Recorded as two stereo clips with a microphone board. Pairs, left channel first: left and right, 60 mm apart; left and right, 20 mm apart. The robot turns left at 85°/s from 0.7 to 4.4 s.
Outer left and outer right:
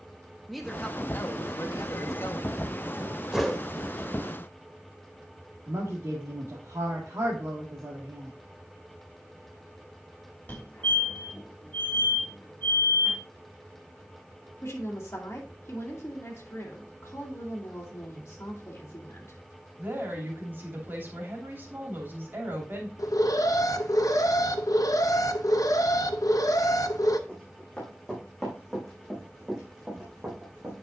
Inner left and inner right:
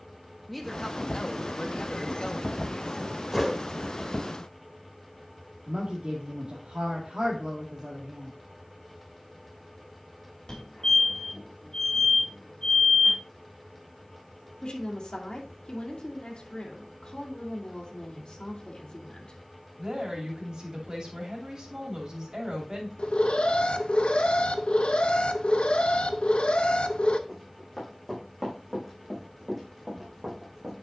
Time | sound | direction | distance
0.5 | a woman speaking | straight behind | 1.1 m
3.3 | a whoosh | 10° right (ahead or behind) | 1.4 m
5.7 | a woman speaking | 55° right (ahead or behind) | 1.8 m
10.5 | a fire alarm | 30° left (ahead or behind) | 2.5 m
14.6 | a woman speaking | 45° left (ahead or behind) | 2 m
19.8 | a woman speaking | 35° right (ahead or behind) | 2.5 m
23.0 | an alarm | 75° left (ahead or behind) | 0.8 m
27.3 | running footsteps | 15° left (ahead or behind) | 5 m